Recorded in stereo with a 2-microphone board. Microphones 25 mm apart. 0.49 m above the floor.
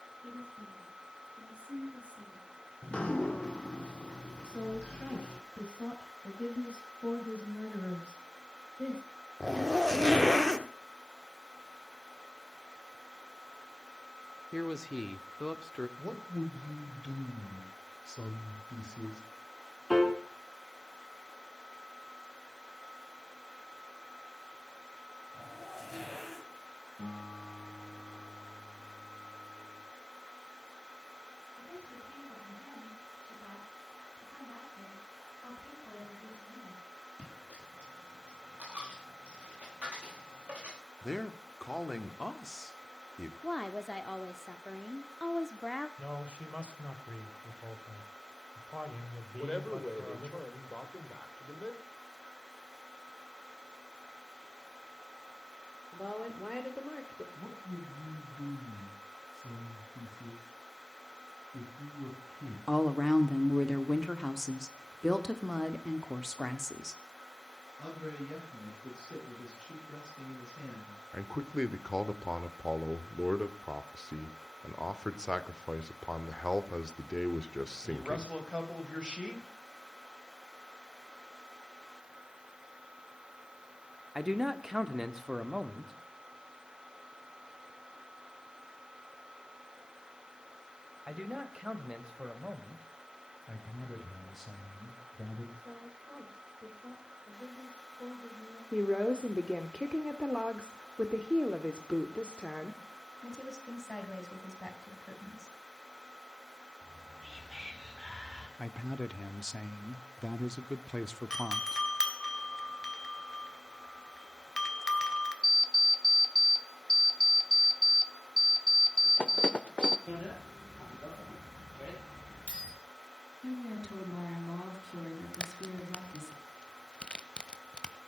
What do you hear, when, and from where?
0.2 s a woman speaking: 65° right (ahead or behind), 7.5 m
2.8 s dripping: 45° left (ahead or behind), 2.0 m
4.4 s a woman speaking: 45° left (ahead or behind), 5 m
9.4 s a zipper: 30° left (ahead or behind), 1.3 m
14.5 s a man speaking: 20° left (ahead or behind), 0.9 m
16.0 s a man speaking: 30° right (ahead or behind), 2.5 m
19.9 s a piano: 5° left (ahead or behind), 1.9 m
25.3 s a zipper: 5° right (ahead or behind), 3.5 m
27.0 s a guitar: 50° right (ahead or behind), 10 m
31.6 s a woman speaking: 75° right (ahead or behind), 6 m
37.2 s a dropped coin: 70° right (ahead or behind), 9.5 m
41.0 s a man speaking: 15° left (ahead or behind), 1.1 m
43.4 s a woman speaking: 5° left (ahead or behind), 0.9 m
46.0 s a man speaking: 50° right (ahead or behind), 2.5 m
49.4 s a man speaking: 45° left (ahead or behind), 1.7 m
55.9 s a woman speaking: 20° left (ahead or behind), 1.9 m
57.4 s a man speaking: 15° right (ahead or behind), 3.5 m
62.7 s a woman speaking: 20° left (ahead or behind), 1.1 m
67.8 s a man speaking: 45° right (ahead or behind), 9 m
71.1 s a man speaking: 30° right (ahead or behind), 1.0 m
77.8 s a man speaking: 40° right (ahead or behind), 3.5 m
84.2 s a man speaking: 20° right (ahead or behind), 1.2 m
91.1 s a man speaking: 30° right (ahead or behind), 2 m
93.5 s a man speaking: centre (ahead or behind), 2.5 m
95.6 s a woman speaking: 50° right (ahead or behind), 3 m
98.7 s a woman speaking: 40° right (ahead or behind), 1.3 m
103.2 s a woman speaking: 15° right (ahead or behind), 3.5 m
106.8 s whispering: 20° right (ahead or behind), 4 m
108.6 s a man speaking: 20° right (ahead or behind), 0.7 m
111.3 s a doorbell: 20° left (ahead or behind), 2.5 m
115.4 s an alarm clock: 40° left (ahead or behind), 0.9 m
120.1 s a bicycle bell: 70° right (ahead or behind), 8.5 m
123.4 s a woman speaking: 10° left (ahead or behind), 6 m
125.3 s a crack: 35° left (ahead or behind), 1.0 m